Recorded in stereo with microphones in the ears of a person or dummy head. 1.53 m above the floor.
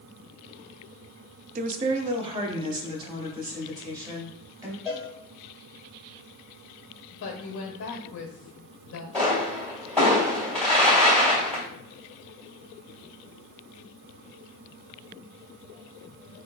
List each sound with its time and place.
1.6 s a woman speaking: 40° right (ahead or behind), 0.6 m; by 4.8 s 20° right (ahead or behind), 2.5 m
4.8 s a cowbell: centre (ahead or behind), 2 m
7.1 s a woman speaking: 80° left, 0.7 m
9.1 s a pop: 5° left (ahead or behind), 2.5 m